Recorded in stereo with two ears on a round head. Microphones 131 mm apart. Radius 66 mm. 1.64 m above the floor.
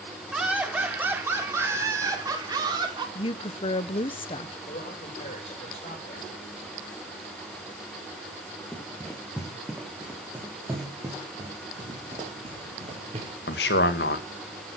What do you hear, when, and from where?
0.3 s laughter: 5° right (ahead or behind), 5 m; by 3.0 s 35° right (ahead or behind), 5 m
3.1 s a woman speaking: 40° left (ahead or behind), 1.1 m
4.7 s a man speaking: 45° left (ahead or behind), 6.5 m
8.7 s running footsteps: 10° left (ahead or behind), 4 m; by 13.3 s 35° right (ahead or behind), 7 m
13.5 s a man speaking: 85° left, 2 m